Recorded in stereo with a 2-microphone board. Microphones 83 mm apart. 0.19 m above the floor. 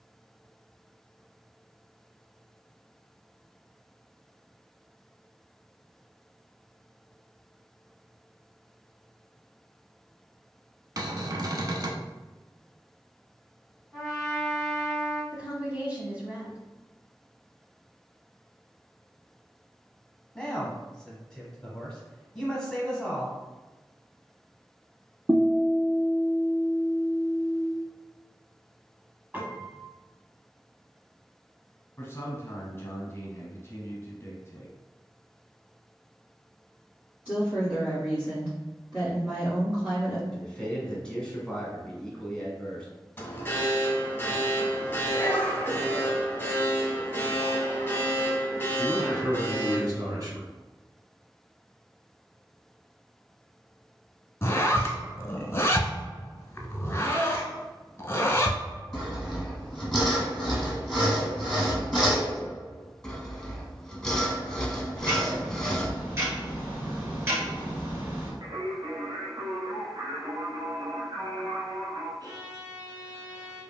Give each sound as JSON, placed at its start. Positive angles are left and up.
{"t": 11.0, "sound": "a cupboard door", "side_deg": -50, "distance_m": 0.6}
{"t": 13.9, "sound": "a trumpet", "side_deg": 5, "distance_m": 1.8}
{"t": 15.3, "sound": "a woman speaking", "side_deg": -15, "distance_m": 1.1}
{"t": 20.4, "sound": "a man speaking", "side_deg": 10, "distance_m": 1.2}
{"t": 25.3, "sound": "a guitar", "side_deg": -45, "distance_m": 0.8}
{"t": 29.3, "sound": "a piano", "side_deg": -20, "distance_m": 1.0}
{"t": 32.0, "sound": "a man speaking", "side_deg": 30, "distance_m": 1.1}
{"t": 37.2, "sound": "a woman speaking", "side_deg": -15, "distance_m": 1.6}
{"t": 40.3, "sound": "a man speaking", "side_deg": 10, "distance_m": 1.3}
{"t": 43.2, "sound": "an alarm", "side_deg": 25, "distance_m": 0.8}
{"t": 48.8, "sound": "a man speaking", "side_deg": -45, "distance_m": 1.3}
{"t": 54.4, "sound": "a zipper", "side_deg": 30, "distance_m": 0.7}
{"t": 58.9, "sound": "sawing", "side_deg": 0, "distance_m": 1.2}
{"t": 63.0, "sound": "sawing", "side_deg": 10, "distance_m": 0.7}
{"t": 65.0, "sound": "ticking", "side_deg": -30, "distance_m": 1.6}
{"t": 68.4, "sound": "singing", "side_deg": -60, "distance_m": 1.1}
{"t": 72.2, "sound": "a violin", "side_deg": -50, "distance_m": 1.4}